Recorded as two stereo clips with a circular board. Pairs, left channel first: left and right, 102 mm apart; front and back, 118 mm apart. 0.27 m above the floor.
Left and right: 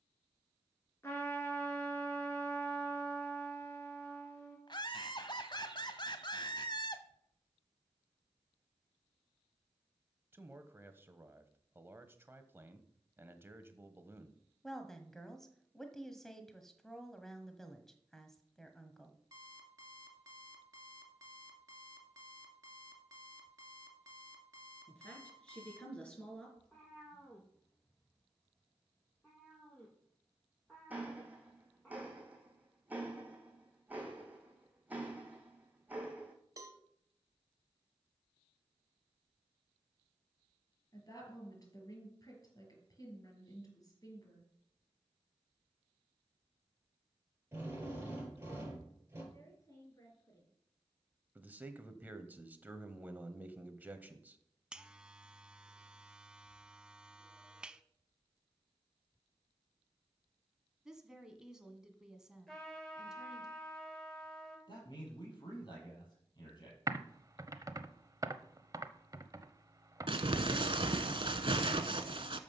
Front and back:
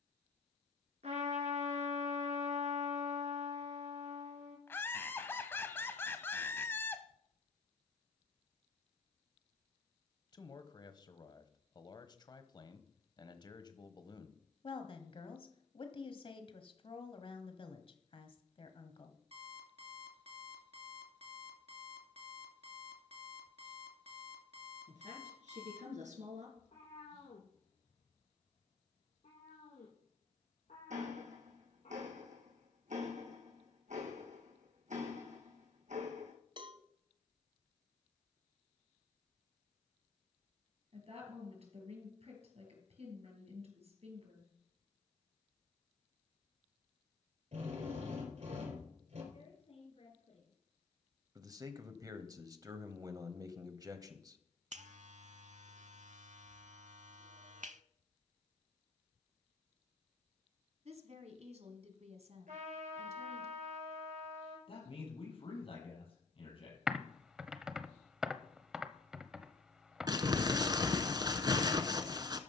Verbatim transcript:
Two more crafts arrived, a large triplane and a dirigible balloon. Well then, girls, what do you say to a stroll around the village? Asked their uncle. In fact, she becomes a small up. At that moment, the ring pricked like a pin running into his finger. Very plain bread pudding. For the sake of appearances, Durham went on making objections. This very easily did we ascend, and turning to... That means we freeze, I guess, interject.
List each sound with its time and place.
1.0 s a trumpet: 160° left, 4.5 m
4.7 s laughter: 65° left, 1.5 m
10.3 s a man speaking: 30° right, 1.2 m
14.6 s a woman speaking: 5° left, 1.3 m
19.3 s an alarm clock: 145° right, 2.5 m
24.9 s a woman speaking: 170° left, 4.5 m
26.6 s a cat meowing: 10° left, 4 m
30.9 s ticking: 165° right, 2.5 m
36.6 s a cowbell: 140° right, 1.1 m
40.9 s a woman speaking: 145° left, 5 m
47.5 s a drill: 155° right, 4.5 m
49.3 s a woman speaking: 35° left, 4 m
51.4 s a man speaking: 150° right, 1.0 m
54.7 s a buzzer: 170° right, 0.5 m
60.9 s a woman speaking: 175° right, 1.9 m
62.5 s a trumpet: straight behind, 5.5 m
64.7 s a man speaking: 45° left, 6.5 m
66.9 s typing on a keyboard: 100° right, 0.8 m
70.1 s crumpling: 125° right, 0.9 m